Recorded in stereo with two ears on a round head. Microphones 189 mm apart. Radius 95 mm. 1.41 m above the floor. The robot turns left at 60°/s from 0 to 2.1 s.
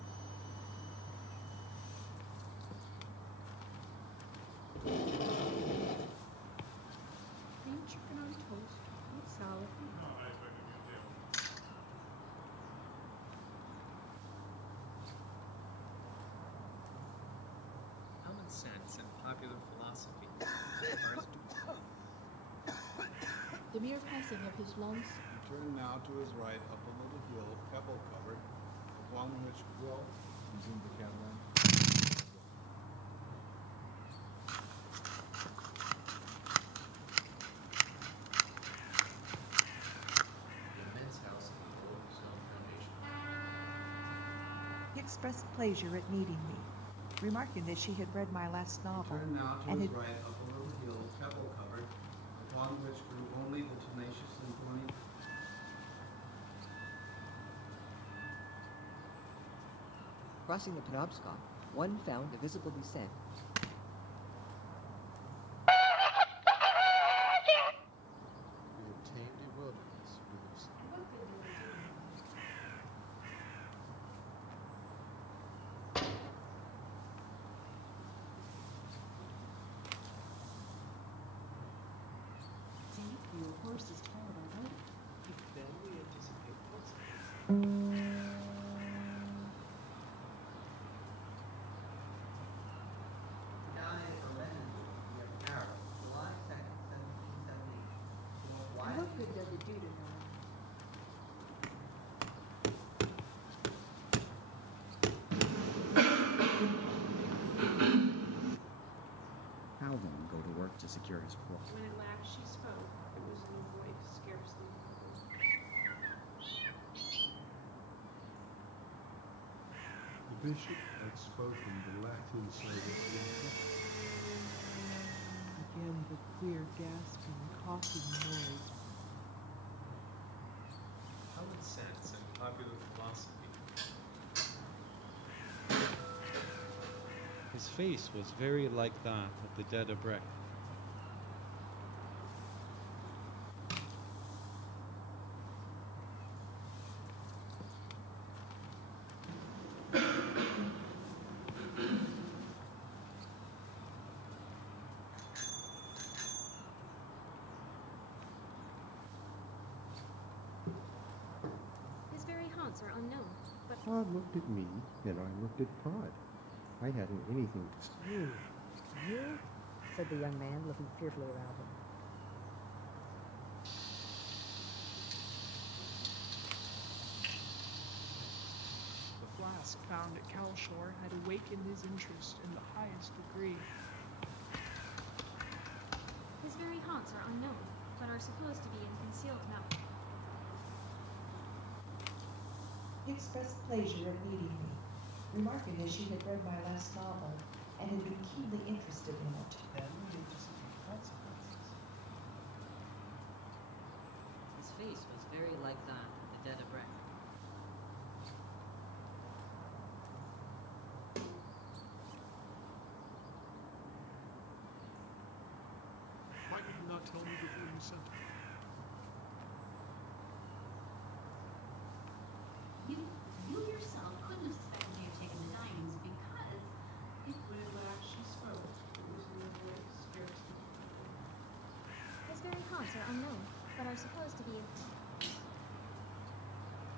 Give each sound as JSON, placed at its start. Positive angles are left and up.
{"t": 4.8, "sound": "tape being pulled", "side_deg": 40, "distance_m": 2.5}
{"t": 7.6, "sound": "a woman speaking", "side_deg": -45, "distance_m": 1.8}
{"t": 9.8, "sound": "a man speaking", "side_deg": -85, "distance_m": 8.0}
{"t": 11.3, "sound": "chewing", "side_deg": 15, "distance_m": 4.5}
{"t": 18.2, "sound": "a man speaking", "side_deg": 55, "distance_m": 1.6}
{"t": 20.4, "sound": "a cough", "side_deg": 15, "distance_m": 0.7}
{"t": 23.7, "sound": "a woman speaking", "side_deg": -25, "distance_m": 1.7}
{"t": 25.3, "sound": "a man speaking", "side_deg": -35, "distance_m": 2.5}
{"t": 29.8, "sound": "a man speaking", "side_deg": -15, "distance_m": 1.9}
{"t": 31.6, "sound": "a drill", "side_deg": -45, "distance_m": 0.7}
{"t": 34.5, "sound": "scissors", "side_deg": -60, "distance_m": 0.6}
{"t": 40.7, "sound": "a man speaking", "side_deg": -80, "distance_m": 6.0}
{"t": 43.0, "sound": "a trumpet", "side_deg": -75, "distance_m": 9.5}
{"t": 45.0, "sound": "a woman speaking", "side_deg": -15, "distance_m": 1.1}
{"t": 48.9, "sound": "a man speaking", "side_deg": -75, "distance_m": 7.5}
{"t": 55.1, "sound": "a bell", "side_deg": -40, "distance_m": 9.0}
{"t": 60.5, "sound": "a man speaking", "side_deg": 20, "distance_m": 0.7}
{"t": 63.6, "sound": "snoring", "side_deg": -70, "distance_m": 1.7}
{"t": 65.7, "sound": "a scream", "side_deg": 5, "distance_m": 0.6}
{"t": 68.8, "sound": "a man speaking", "side_deg": -20, "distance_m": 1.5}
{"t": 70.8, "sound": "a woman speaking", "side_deg": -40, "distance_m": 8.5}
{"t": 76.0, "sound": "a door slam", "side_deg": 0, "distance_m": 5.0}
{"t": 82.9, "sound": "a woman speaking", "side_deg": -30, "distance_m": 3.5}
{"t": 85.5, "sound": "a man speaking", "side_deg": -35, "distance_m": 5.0}
{"t": 87.5, "sound": "a guitar", "side_deg": -5, "distance_m": 0.9}
{"t": 93.7, "sound": "a man speaking", "side_deg": -60, "distance_m": 5.5}
{"t": 98.8, "sound": "a woman speaking", "side_deg": 15, "distance_m": 3.0}
{"t": 101.6, "sound": "knocking", "side_deg": -60, "distance_m": 1.2}
{"t": 105.3, "sound": "a cough", "side_deg": -85, "distance_m": 1.5}
{"t": 109.8, "sound": "a man speaking", "side_deg": 50, "distance_m": 0.6}
{"t": 111.7, "sound": "a woman speaking", "side_deg": -55, "distance_m": 4.5}
{"t": 115.3, "sound": "a bird", "side_deg": -25, "distance_m": 1.3}
{"t": 120.3, "sound": "a man speaking", "side_deg": -75, "distance_m": 1.5}
{"t": 122.5, "sound": "a blender", "side_deg": -75, "distance_m": 4.0}
{"t": 125.6, "sound": "a woman speaking", "side_deg": -10, "distance_m": 1.1}
{"t": 127.8, "sound": "dishes clattering", "side_deg": 15, "distance_m": 2.0}
{"t": 131.3, "sound": "a man speaking", "side_deg": -55, "distance_m": 6.0}
{"t": 133.8, "sound": "dishes clattering", "side_deg": -60, "distance_m": 1.0}
{"t": 137.5, "sound": "a man speaking", "side_deg": -40, "distance_m": 0.6}
{"t": 143.7, "sound": "tapping", "side_deg": -60, "distance_m": 7.0}
{"t": 149.3, "sound": "a cough", "side_deg": -60, "distance_m": 1.2}
{"t": 155.1, "sound": "a bicycle bell", "side_deg": -50, "distance_m": 8.0}
{"t": 160.7, "sound": "footsteps", "side_deg": -60, "distance_m": 3.5}
{"t": 162.1, "sound": "a woman speaking", "side_deg": 45, "distance_m": 1.5}
{"t": 163.9, "sound": "a man speaking", "side_deg": -15, "distance_m": 0.8}
{"t": 168.0, "sound": "a man speaking", "side_deg": 10, "distance_m": 0.7}
{"t": 173.7, "sound": "frying", "side_deg": -55, "distance_m": 5.5}
{"t": 179.2, "sound": "a woman speaking", "side_deg": -55, "distance_m": 1.0}
{"t": 184.5, "sound": "typing on a keyboard", "side_deg": 15, "distance_m": 1.7}
{"t": 186.4, "sound": "a woman speaking", "side_deg": -80, "distance_m": 3.0}
{"t": 189.7, "sound": "tapping", "side_deg": -30, "distance_m": 1.3}
{"t": 193.1, "sound": "a woman speaking", "side_deg": -20, "distance_m": 6.5}
{"t": 199.7, "sound": "a man speaking", "side_deg": -15, "distance_m": 6.5}
{"t": 204.6, "sound": "a man speaking", "side_deg": -75, "distance_m": 2.5}
{"t": 211.2, "sound": "a snare drum", "side_deg": -45, "distance_m": 3.5}
{"t": 216.5, "sound": "a man speaking", "side_deg": 80, "distance_m": 0.9}
{"t": 222.8, "sound": "a woman speaking", "side_deg": -90, "distance_m": 8.0}
{"t": 227.4, "sound": "a woman speaking", "side_deg": -70, "distance_m": 7.5}
{"t": 232.3, "sound": "a woman speaking", "side_deg": 15, "distance_m": 1.5}
{"t": 234.8, "sound": "a splash", "side_deg": -70, "distance_m": 9.0}